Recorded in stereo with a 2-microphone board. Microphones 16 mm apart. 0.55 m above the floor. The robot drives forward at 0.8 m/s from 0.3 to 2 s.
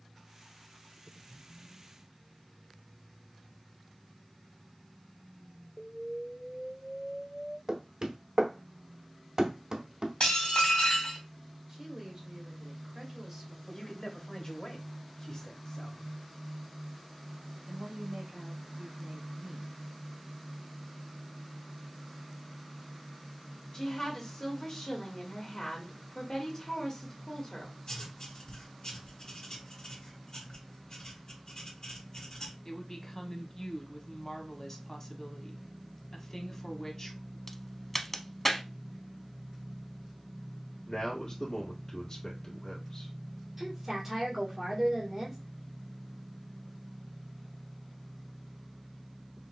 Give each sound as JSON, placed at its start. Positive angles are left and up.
{"t": 5.8, "sound": "an explosion", "side_deg": 5, "distance_m": 0.8}
{"t": 7.7, "sound": "knocking", "side_deg": -35, "distance_m": 0.6}
{"t": 10.2, "sound": "dishes clattering", "side_deg": 70, "distance_m": 1.9}
{"t": 11.7, "sound": "a woman speaking", "side_deg": -25, "distance_m": 1.7}
{"t": 13.7, "sound": "a man speaking", "side_deg": 30, "distance_m": 0.9}
{"t": 17.7, "sound": "a woman speaking", "side_deg": -65, "distance_m": 2.0}
{"t": 23.7, "sound": "a woman speaking", "side_deg": 45, "distance_m": 1.6}
{"t": 27.9, "sound": "writing", "side_deg": 45, "distance_m": 1.2}
{"t": 32.6, "sound": "a woman speaking", "side_deg": 30, "distance_m": 1.0}
{"t": 37.5, "sound": "a crack", "side_deg": 20, "distance_m": 0.6}
{"t": 40.9, "sound": "a man speaking", "side_deg": 30, "distance_m": 1.4}
{"t": 43.6, "sound": "a woman speaking", "side_deg": -10, "distance_m": 1.7}